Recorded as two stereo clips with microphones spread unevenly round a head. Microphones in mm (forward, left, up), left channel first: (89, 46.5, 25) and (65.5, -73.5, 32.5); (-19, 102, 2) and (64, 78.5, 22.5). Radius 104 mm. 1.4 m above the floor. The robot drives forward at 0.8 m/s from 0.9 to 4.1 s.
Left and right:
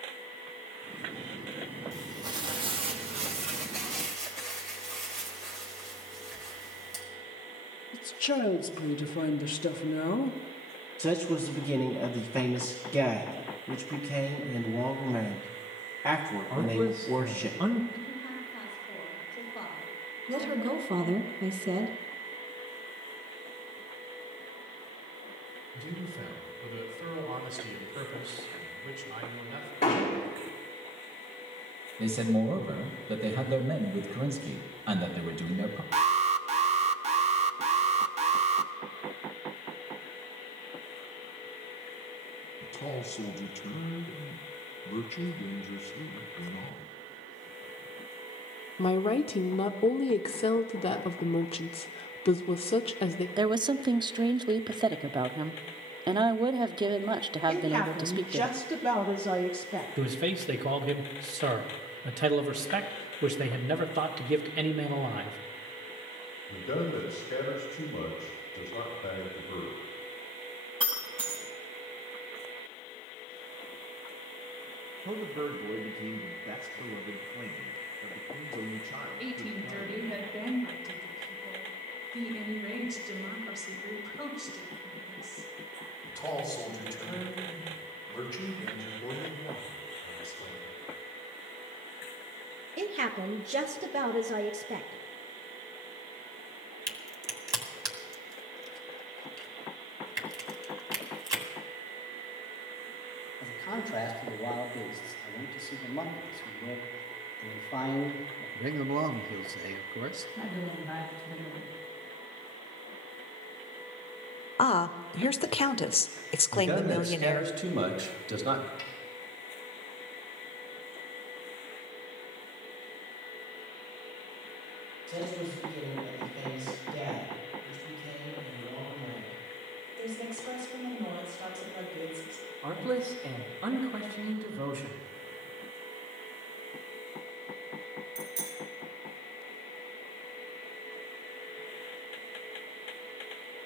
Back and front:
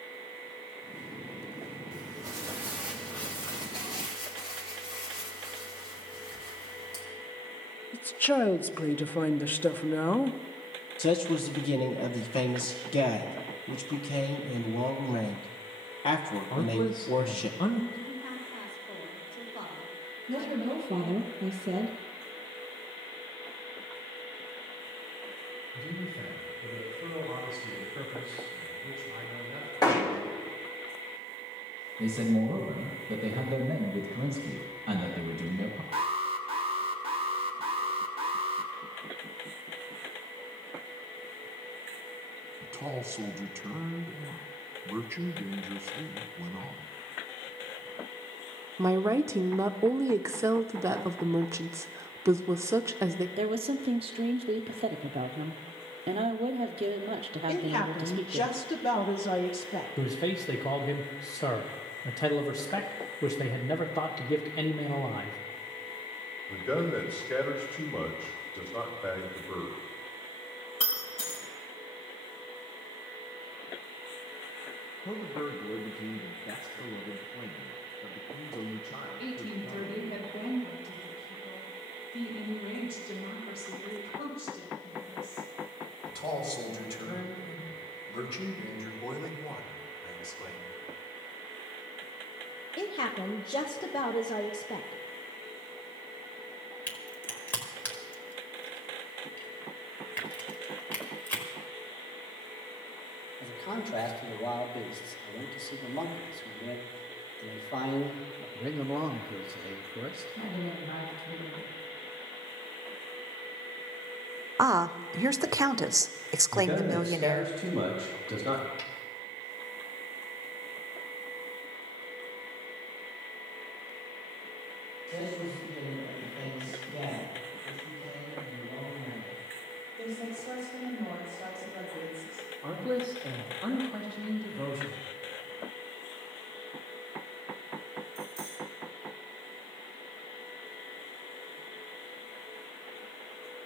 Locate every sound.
1.9 s crumpling: 45° right, 1.3 m; by 7.0 s 140° right, 1.4 m
7.9 s a woman speaking: 90° left, 0.9 m
11.0 s a man speaking: 175° right, 1.4 m
16.5 s a man speaking: 170° right, 0.9 m
17.9 s a woman speaking: 155° left, 6 m
20.3 s a woman speaking: 60° right, 1.7 m
25.7 s a man speaking: 85° right, 4 m
29.8 s hammering: 120° left, 4 m
32.0 s a man speaking: 65° right, 1.5 m
35.9 s an alarm: 70° right, 0.7 m
42.6 s a man speaking: 60° left, 1.4 m
48.8 s a woman speaking: 35° left, 0.6 m
53.4 s a woman speaking: 45° right, 0.6 m
57.5 s a woman speaking: 160° right, 1.2 m
60.0 s a man speaking: 130° right, 1.0 m
66.5 s a man speaking: 90° left, 2.5 m
70.8 s breaking glass: 165° right, 3 m
75.0 s a man speaking: 140° right, 1.0 m
79.2 s a woman speaking: 150° right, 5.5 m
86.0 s a man speaking: 160° left, 6 m
89.0 s a man speaking: 130° left, 5.5 m
92.8 s a woman speaking: 145° right, 0.8 m
96.9 s a crack: 115° right, 1.2 m
103.4 s a man speaking: 145° left, 3 m
108.5 s a man speaking: 105° right, 0.6 m
110.3 s a woman speaking: 170° right, 9 m
114.6 s a woman speaking: 35° left, 0.7 m
116.5 s a man speaking: 80° right, 3 m
118.8 s a snare drum: 150° left, 4 m
125.1 s a man speaking: 105° right, 8 m
130.0 s a woman speaking: 110° right, 8.5 m
132.6 s a man speaking: 110° right, 2.5 m
138.2 s a bicycle bell: 90° right, 5 m